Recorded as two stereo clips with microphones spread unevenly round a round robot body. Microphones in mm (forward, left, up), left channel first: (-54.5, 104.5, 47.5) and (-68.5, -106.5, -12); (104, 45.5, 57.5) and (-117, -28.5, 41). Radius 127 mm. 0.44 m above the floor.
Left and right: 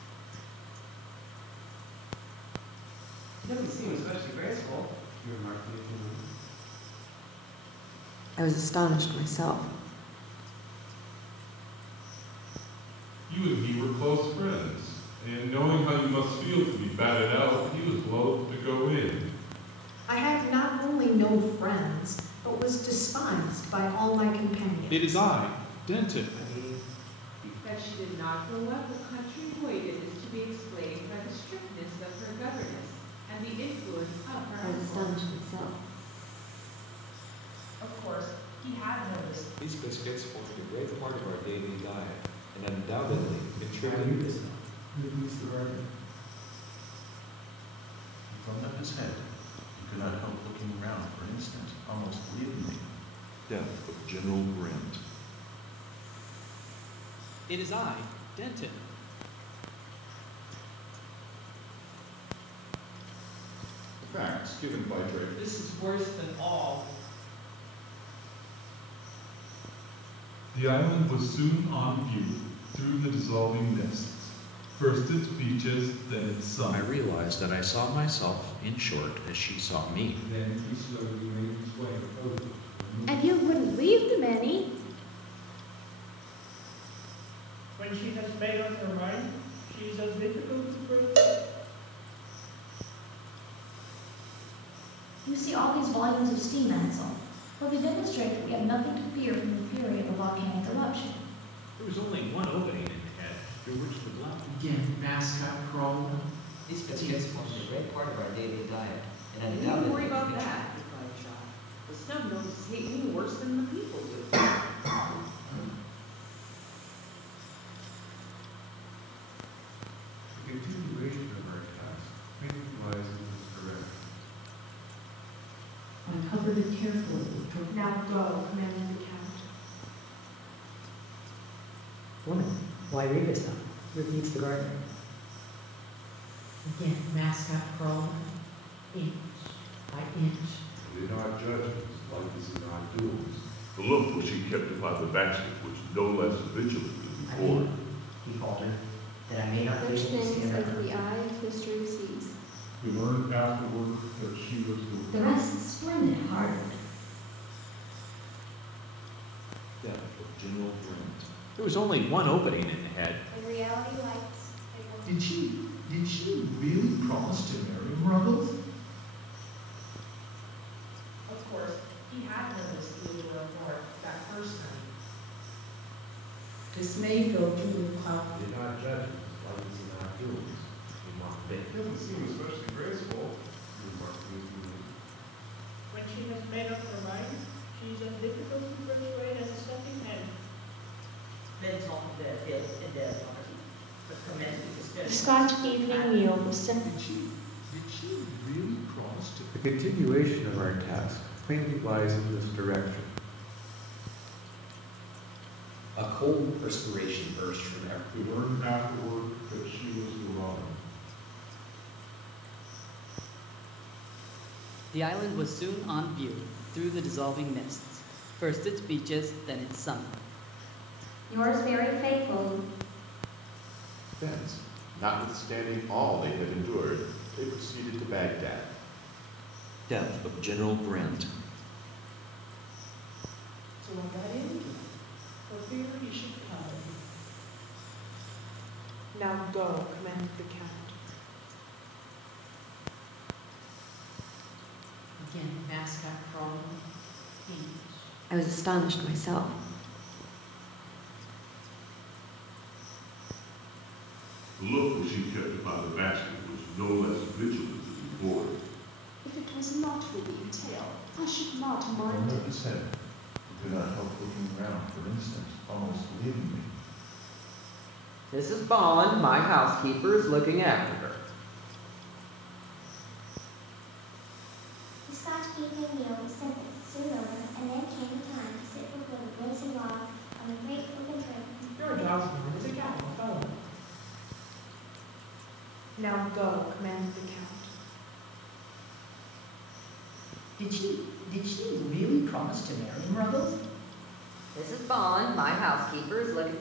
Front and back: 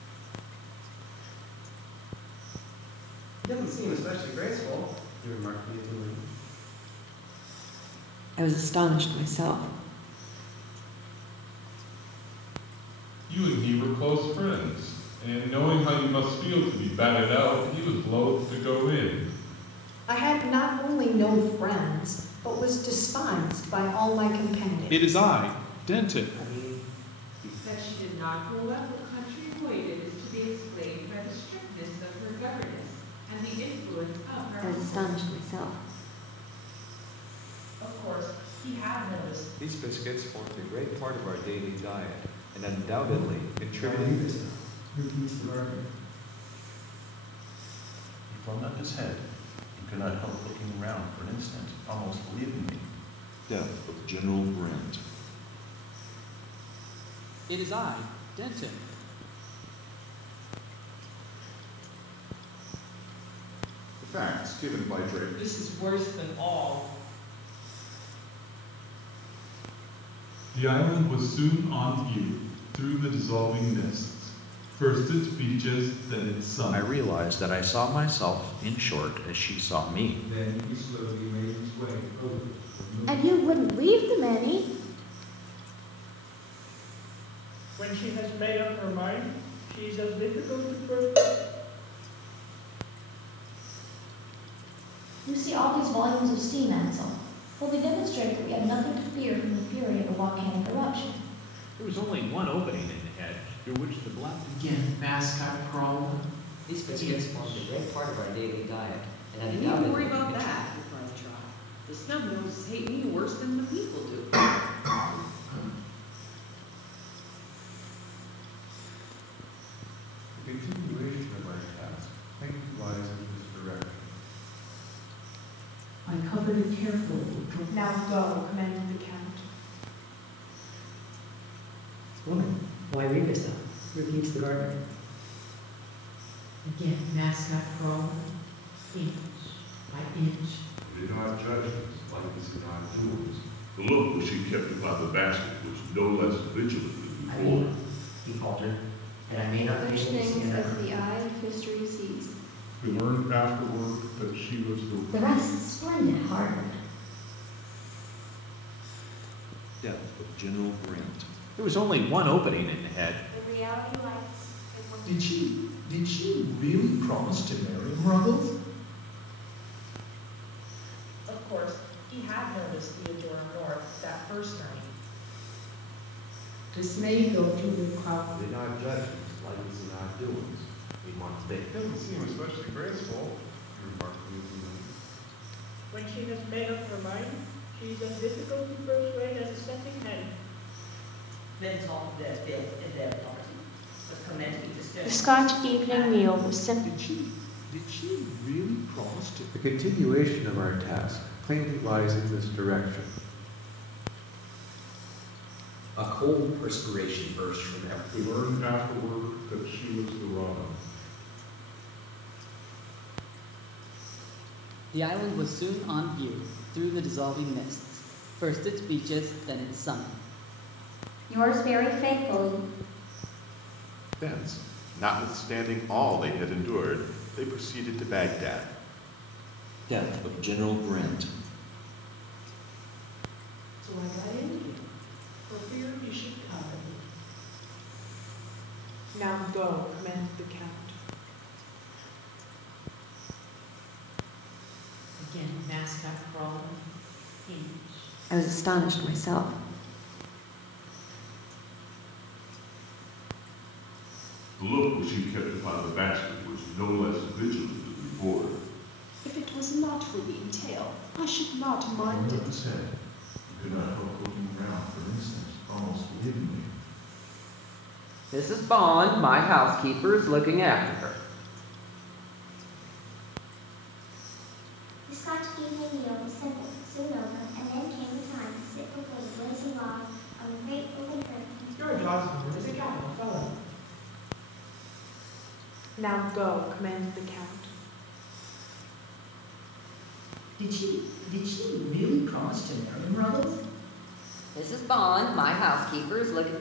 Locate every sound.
3.4 s a man speaking: 60° right, 3 m
8.4 s a woman speaking: 175° left, 0.8 m
13.3 s a man speaking: 50° right, 3 m
20.1 s a woman speaking: 90° left, 1.9 m
24.9 s a man speaking: 25° left, 0.7 m
26.3 s a man speaking: 100° right, 4.5 m
27.6 s a woman speaking: straight behind, 5 m
34.6 s a woman speaking: 75° right, 0.9 m
37.8 s a woman speaking: 145° left, 3.5 m
39.6 s a man speaking: 145° left, 1.3 m
43.1 s a man speaking: 50° right, 2.5 m
48.3 s a man speaking: 115° left, 1.9 m
53.5 s a man speaking: 30° right, 0.9 m
57.5 s a man speaking: 145° left, 0.8 m
64.0 s a man speaking: 100° right, 1.2 m
65.4 s a woman speaking: 45° right, 3 m
70.5 s a man speaking: 100° left, 2.5 m
76.7 s a man speaking: 100° left, 0.8 m
80.2 s a man speaking: 140° right, 5 m
83.1 s a woman speaking: 135° left, 0.9 m
87.8 s a woman speaking: 55° right, 2 m
91.2 s a cowbell: 80° right, 1.0 m
95.3 s a woman speaking: 130° left, 3 m
101.8 s a man speaking: 105° left, 1.1 m
104.5 s a woman speaking: 75° right, 4 m
106.7 s a man speaking: 90° left, 2 m
109.5 s a woman speaking: 25° right, 1.3 m
114.3 s a cough: 145° right, 2.5 m
120.4 s a man speaking: 85° right, 2 m
126.0 s a woman speaking: 145° right, 4 m
127.7 s a woman speaking: 50° right, 3 m
132.2 s a man speaking: straight behind, 1.7 m
136.6 s a woman speaking: 170° left, 1.8 m
140.8 s a man speaking: 160° right, 4.5 m
143.8 s a man speaking: straight behind, 1.7 m
147.3 s a man speaking: 170° right, 4 m
149.8 s a woman speaking: 135° right, 1.2 m
152.8 s a man speaking: 35° right, 2 m
155.1 s a woman speaking: 85° right, 1.7 m
159.8 s a man speaking: 5° left, 0.9 m
161.6 s a man speaking: 175° left, 0.7 m
163.3 s a woman speaking: 135° right, 2 m
165.1 s a man speaking: 50° right, 1.8 m
171.3 s a woman speaking: 45° right, 2 m
176.7 s a woman speaking: 120° right, 2.5 m
178.3 s a man speaking: 90° right, 1.3 m
181.7 s a man speaking: 70° right, 2.5 m
185.9 s a woman speaking: 100° left, 1.8 m
191.6 s a man speaking: 100° right, 4.5 m
195.1 s a woman speaking: 75° right, 1.0 m
196.8 s a man speaking: 65° left, 1.0 m
199.5 s a man speaking: 115° right, 1.2 m
206.0 s a man speaking: 130° right, 2.5 m
208.1 s a man speaking: 50° right, 2.5 m
214.9 s a man speaking: 135° right, 0.7 m
221.3 s a woman speaking: 45° left, 1.6 m
224.2 s a man speaking: 75° right, 1.2 m
229.9 s a man speaking: 140° right, 1.2 m
233.8 s a woman speaking: 145° right, 2.5 m
239.1 s a woman speaking: 120° right, 1.2 m
245.2 s a woman speaking: 140° left, 2.5 m
248.3 s a woman speaking: 50° right, 0.8 m
254.6 s a man speaking: 55° right, 3 m
259.2 s a woman speaking: straight ahead, 1.4 m
261.9 s a man speaking: 155° right, 2 m
268.3 s a woman speaking: 100° right, 0.8 m
275.1 s a woman speaking: 160° right, 3.5 m
281.8 s a woman speaking: 125° right, 1.9 m
286.0 s a woman speaking: 80° right, 1.7 m
290.6 s a man speaking: 175° left, 2.5 m
294.6 s a woman speaking: 40° right, 1.1 m